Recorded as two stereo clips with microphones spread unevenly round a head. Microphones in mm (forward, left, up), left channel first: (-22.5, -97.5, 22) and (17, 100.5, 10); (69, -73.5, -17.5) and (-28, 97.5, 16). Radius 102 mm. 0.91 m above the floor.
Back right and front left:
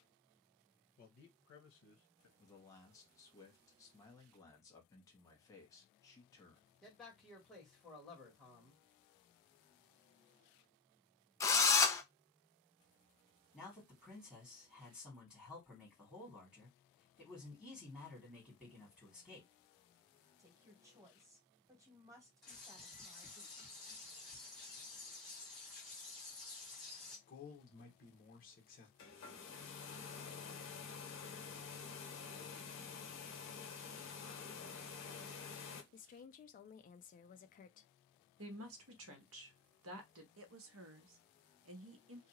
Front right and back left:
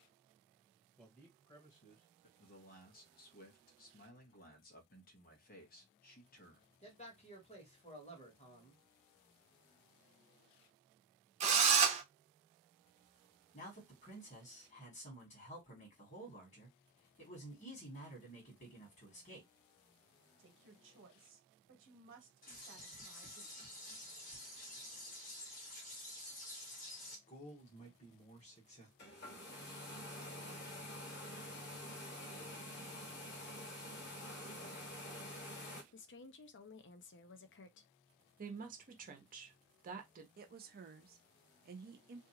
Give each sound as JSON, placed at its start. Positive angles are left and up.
{"t": 1.0, "sound": "a man speaking", "azimuth_deg": -145, "distance_m": 0.7}
{"t": 2.4, "sound": "a man speaking", "azimuth_deg": -25, "distance_m": 1.1}
{"t": 6.8, "sound": "a man speaking", "azimuth_deg": -10, "distance_m": 1.6}
{"t": 11.4, "sound": "a drill", "azimuth_deg": 180, "distance_m": 0.6}
{"t": 13.5, "sound": "a man speaking", "azimuth_deg": -15, "distance_m": 1.7}
{"t": 20.4, "sound": "a woman speaking", "azimuth_deg": 150, "distance_m": 1.1}
{"t": 22.4, "sound": "a bird", "azimuth_deg": -15, "distance_m": 1.7}
{"t": 27.3, "sound": "a man speaking", "azimuth_deg": -75, "distance_m": 1.1}
{"t": 29.0, "sound": "a hair dryer", "azimuth_deg": -100, "distance_m": 0.8}
{"t": 35.9, "sound": "a woman speaking", "azimuth_deg": -50, "distance_m": 0.6}
{"t": 38.4, "sound": "a woman speaking", "azimuth_deg": 65, "distance_m": 0.9}
{"t": 40.4, "sound": "a woman speaking", "azimuth_deg": 70, "distance_m": 0.7}